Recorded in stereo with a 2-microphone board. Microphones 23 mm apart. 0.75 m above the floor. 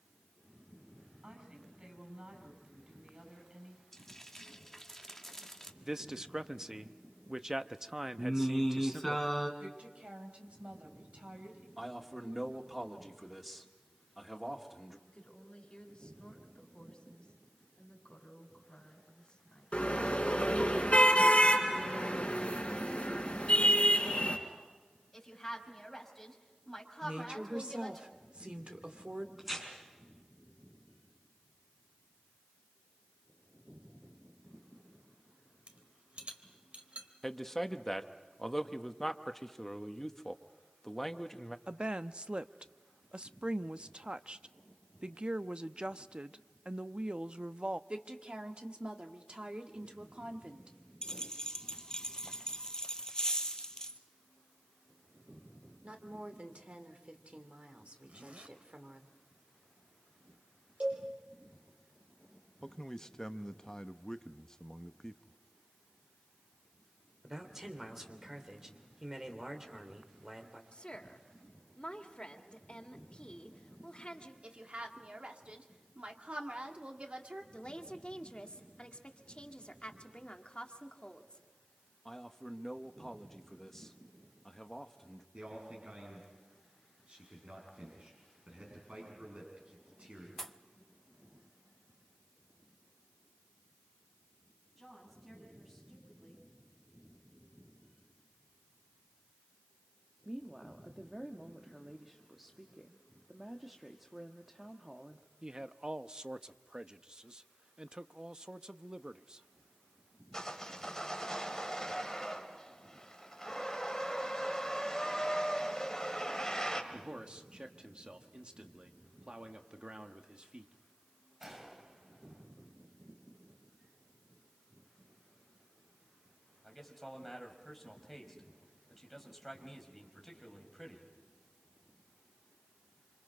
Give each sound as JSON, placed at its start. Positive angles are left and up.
{"t": 1.2, "sound": "a woman speaking", "side_deg": -50, "distance_m": 7.0}
{"t": 3.9, "sound": "frying", "side_deg": 20, "distance_m": 1.5}
{"t": 5.8, "sound": "a man speaking", "side_deg": -25, "distance_m": 0.7}
{"t": 8.2, "sound": "singing", "side_deg": 10, "distance_m": 3.0}
{"t": 9.6, "sound": "a woman speaking", "side_deg": -75, "distance_m": 4.0}
{"t": 11.8, "sound": "a man speaking", "side_deg": -10, "distance_m": 2.0}
{"t": 15.1, "sound": "a woman speaking", "side_deg": 45, "distance_m": 5.0}
{"t": 19.7, "sound": "a car horn", "side_deg": 65, "distance_m": 4.0}
{"t": 25.1, "sound": "a woman speaking", "side_deg": 15, "distance_m": 5.5}
{"t": 27.0, "sound": "a woman speaking", "side_deg": -55, "distance_m": 3.0}
{"t": 29.4, "sound": "tearing paper", "side_deg": -5, "distance_m": 5.5}
{"t": 35.7, "sound": "a rattle", "side_deg": -70, "distance_m": 2.0}
{"t": 37.2, "sound": "a man speaking", "side_deg": 15, "distance_m": 1.1}
{"t": 41.7, "sound": "a woman speaking", "side_deg": -50, "distance_m": 0.6}
{"t": 47.9, "sound": "a woman speaking", "side_deg": -50, "distance_m": 1.9}
{"t": 51.0, "sound": "a dropped coin", "side_deg": 35, "distance_m": 1.6}
{"t": 55.8, "sound": "a woman speaking", "side_deg": -70, "distance_m": 2.5}
{"t": 58.1, "sound": "a zipper", "side_deg": -80, "distance_m": 2.0}
{"t": 60.8, "sound": "a cowbell", "side_deg": -70, "distance_m": 6.5}
{"t": 62.6, "sound": "a man speaking", "side_deg": 30, "distance_m": 0.7}
{"t": 67.2, "sound": "a man speaking", "side_deg": -20, "distance_m": 3.0}
{"t": 70.7, "sound": "a woman speaking", "side_deg": 50, "distance_m": 1.9}
{"t": 74.4, "sound": "a woman speaking", "side_deg": -65, "distance_m": 2.0}
{"t": 77.5, "sound": "a woman speaking", "side_deg": 55, "distance_m": 2.0}
{"t": 82.0, "sound": "a man speaking", "side_deg": 15, "distance_m": 1.0}
{"t": 85.3, "sound": "a man speaking", "side_deg": -60, "distance_m": 5.5}
{"t": 90.4, "sound": "a pop", "side_deg": 10, "distance_m": 0.8}
{"t": 94.8, "sound": "a woman speaking", "side_deg": -10, "distance_m": 7.0}
{"t": 100.2, "sound": "a woman speaking", "side_deg": -5, "distance_m": 1.2}
{"t": 105.4, "sound": "a man speaking", "side_deg": -35, "distance_m": 0.7}
{"t": 110.3, "sound": "sawing", "side_deg": 25, "distance_m": 3.0}
{"t": 116.9, "sound": "a man speaking", "side_deg": -45, "distance_m": 1.5}
{"t": 121.4, "sound": "a gunshot", "side_deg": -25, "distance_m": 3.0}
{"t": 126.6, "sound": "a man speaking", "side_deg": 10, "distance_m": 4.0}